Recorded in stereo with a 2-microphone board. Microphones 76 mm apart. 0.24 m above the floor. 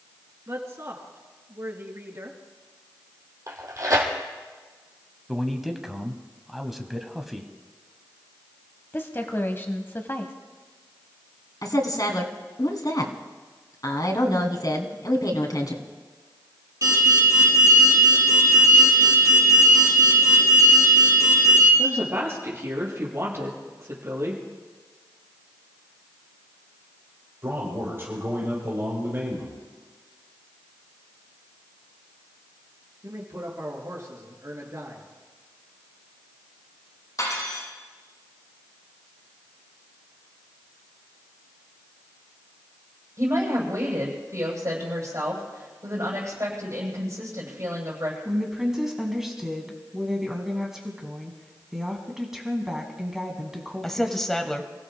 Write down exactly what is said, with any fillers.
But soft, worthy reader. But when he did come, I was a bit huffy. This declaration sufficed. I said to Sadler, "What is that?" "I don't know," he said, and we paid no attention. "There's a basket here if you want it," said Billy. Strong words were going up along the main road. We may put up our horses and earn a dime. He might have waited, Theo said to herself, with an unexpected, inconsistent feeling of retribution. When the princess understood whither the Argonauts were going, they offered to turn back and guide them to Colchis. I said to Sadler,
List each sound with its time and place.
0.5 s a woman speaking: 40° right (ahead or behind), 3 m
3.5 s tearing paper: 50° right (ahead or behind), 3 m
5.3 s a man speaking: 5° right (ahead or behind), 1.3 m
8.9 s a woman speaking: 35° left (ahead or behind), 1.1 m
11.6 s a woman speaking: 55° left (ahead or behind), 2 m
16.8 s an alarm: 45° right (ahead or behind), 6 m
21.8 s a woman speaking: 35° right (ahead or behind), 5.5 m
27.4 s a man speaking: 30° right (ahead or behind), 8.5 m
33.0 s a man speaking: 40° right (ahead or behind), 4 m
37.2 s cutlery clinking: 50° left (ahead or behind), 5.5 m
43.2 s a woman speaking: 40° right (ahead or behind), 10 m
48.2 s a woman speaking: 5° right (ahead or behind), 2 m
53.8 s a woman speaking: 5° left (ahead or behind), 1.1 m